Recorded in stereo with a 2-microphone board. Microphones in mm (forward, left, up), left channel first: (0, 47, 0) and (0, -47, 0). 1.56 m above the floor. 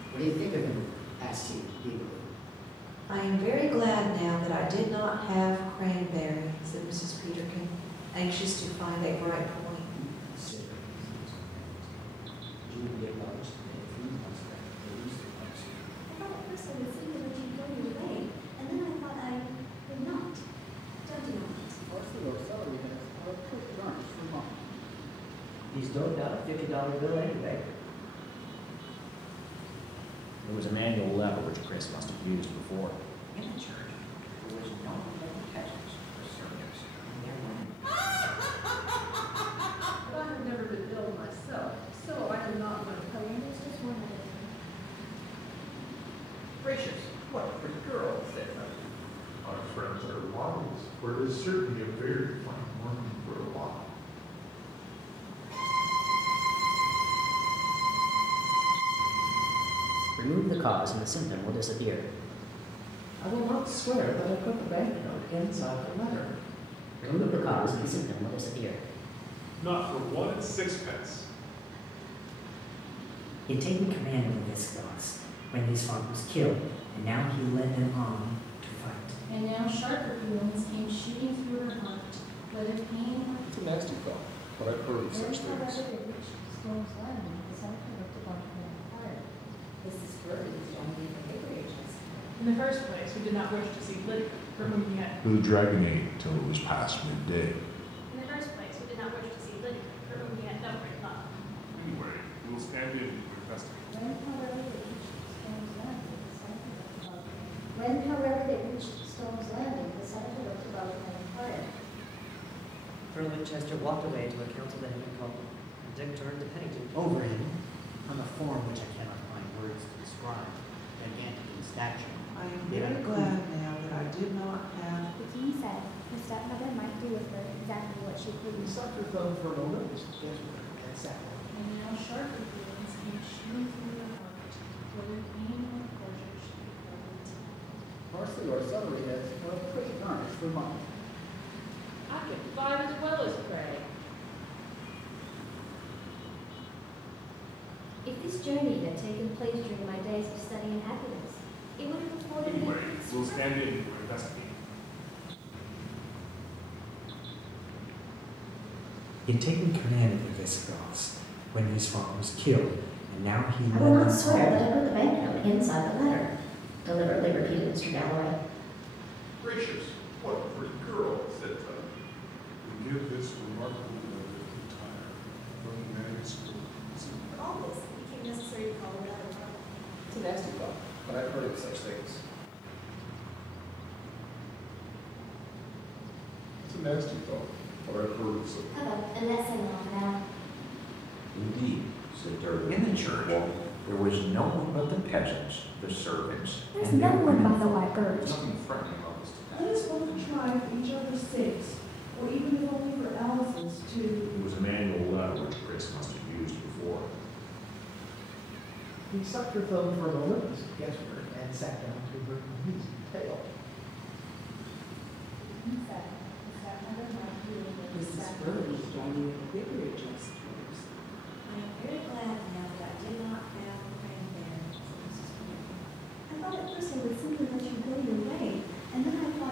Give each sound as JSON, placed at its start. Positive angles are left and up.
{"t": 0.1, "sound": "a man speaking", "side_deg": 0, "distance_m": 1.9}
{"t": 3.1, "sound": "a woman speaking", "side_deg": -45, "distance_m": 1.3}
{"t": 9.9, "sound": "a man speaking", "side_deg": -5, "distance_m": 1.8}
{"t": 16.1, "sound": "a woman speaking", "side_deg": -30, "distance_m": 1.6}
{"t": 21.9, "sound": "a man speaking", "side_deg": -70, "distance_m": 0.6}
{"t": 25.7, "sound": "a man speaking", "side_deg": -15, "distance_m": 2.0}
{"t": 30.5, "sound": "a man speaking", "side_deg": 45, "distance_m": 0.5}
{"t": 33.3, "sound": "a man speaking", "side_deg": -5, "distance_m": 1.3}
{"t": 37.8, "sound": "laughter", "side_deg": 80, "distance_m": 0.8}
{"t": 40.1, "sound": "a woman speaking", "side_deg": 0, "distance_m": 1.4}
{"t": 43.1, "sound": "a woman speaking", "side_deg": -15, "distance_m": 2.0}
{"t": 46.6, "sound": "a man speaking", "side_deg": 30, "distance_m": 0.7}
{"t": 49.4, "sound": "a man speaking", "side_deg": 30, "distance_m": 1.1}
{"t": 55.5, "sound": "a violin", "side_deg": -25, "distance_m": 1.9}
{"t": 60.2, "sound": "a man speaking", "side_deg": -45, "distance_m": 0.5}
{"t": 63.2, "sound": "a woman speaking", "side_deg": 25, "distance_m": 0.8}
{"t": 67.0, "sound": "a man speaking", "side_deg": 15, "distance_m": 0.6}
{"t": 69.6, "sound": "a man speaking", "side_deg": 0, "distance_m": 1.8}
{"t": 73.5, "sound": "a man speaking", "side_deg": 10, "distance_m": 0.9}
{"t": 79.3, "sound": "a woman speaking", "side_deg": -50, "distance_m": 1.6}
{"t": 83.5, "sound": "a man speaking", "side_deg": -75, "distance_m": 0.5}
{"t": 85.1, "sound": "a woman speaking", "side_deg": 50, "distance_m": 1.2}
{"t": 89.8, "sound": "a woman speaking", "side_deg": -40, "distance_m": 1.9}
{"t": 92.4, "sound": "a woman speaking", "side_deg": -50, "distance_m": 1.0}
{"t": 95.2, "sound": "a man speaking", "side_deg": 55, "distance_m": 0.5}
{"t": 98.1, "sound": "a woman speaking", "side_deg": -10, "distance_m": 2.5}
{"t": 101.8, "sound": "a man speaking", "side_deg": -45, "distance_m": 0.7}
{"t": 103.9, "sound": "a woman speaking", "side_deg": 30, "distance_m": 1.2}
{"t": 107.8, "sound": "a woman speaking", "side_deg": 0, "distance_m": 2.0}
{"t": 113.2, "sound": "a man speaking", "side_deg": -5, "distance_m": 0.8}
{"t": 116.9, "sound": "a man speaking", "side_deg": -50, "distance_m": 0.7}
{"t": 122.3, "sound": "a woman speaking", "side_deg": 30, "distance_m": 0.9}
{"t": 125.2, "sound": "a woman speaking", "side_deg": 30, "distance_m": 0.6}
{"t": 128.6, "sound": "a man speaking", "side_deg": -50, "distance_m": 0.8}
{"t": 131.5, "sound": "a woman speaking", "side_deg": 55, "distance_m": 1.0}
{"t": 138.1, "sound": "a man speaking", "side_deg": 45, "distance_m": 0.9}
{"t": 142.1, "sound": "a woman speaking", "side_deg": -75, "distance_m": 0.8}
{"t": 148.1, "sound": "a woman speaking", "side_deg": -15, "distance_m": 1.6}
{"t": 152.4, "sound": "a man speaking", "side_deg": 50, "distance_m": 0.9}
{"t": 159.3, "sound": "a man speaking", "side_deg": -70, "distance_m": 0.7}
{"t": 163.7, "sound": "a woman speaking", "side_deg": -25, "distance_m": 1.0}
{"t": 169.4, "sound": "a man speaking", "side_deg": -5, "distance_m": 2.5}
{"t": 172.7, "sound": "a man speaking", "side_deg": -40, "distance_m": 1.0}
{"t": 177.3, "sound": "a woman speaking", "side_deg": 0, "distance_m": 1.8}
{"t": 180.1, "sound": "a man speaking", "side_deg": -15, "distance_m": 1.8}
{"t": 186.6, "sound": "a man speaking", "side_deg": 5, "distance_m": 2.0}
{"t": 188.7, "sound": "a woman speaking", "side_deg": -25, "distance_m": 2.5}
{"t": 191.3, "sound": "a man speaking", "side_deg": 55, "distance_m": 0.8}
{"t": 192.7, "sound": "a man speaking", "side_deg": 20, "distance_m": 1.0}
{"t": 196.7, "sound": "a woman speaking", "side_deg": -25, "distance_m": 0.5}
{"t": 198.1, "sound": "a man speaking", "side_deg": 45, "distance_m": 0.8}
{"t": 199.5, "sound": "a woman speaking", "side_deg": -25, "distance_m": 2.0}
{"t": 204.3, "sound": "a man speaking", "side_deg": 35, "distance_m": 1.0}
{"t": 209.1, "sound": "a man speaking", "side_deg": -5, "distance_m": 0.8}
{"t": 215.4, "sound": "a woman speaking", "side_deg": 20, "distance_m": 0.9}
{"t": 217.9, "sound": "a woman speaking", "side_deg": -45, "distance_m": 2.0}
{"t": 221.5, "sound": "a woman speaking", "side_deg": 15, "distance_m": 1.1}
{"t": 226.3, "sound": "a woman speaking", "side_deg": 10, "distance_m": 2.0}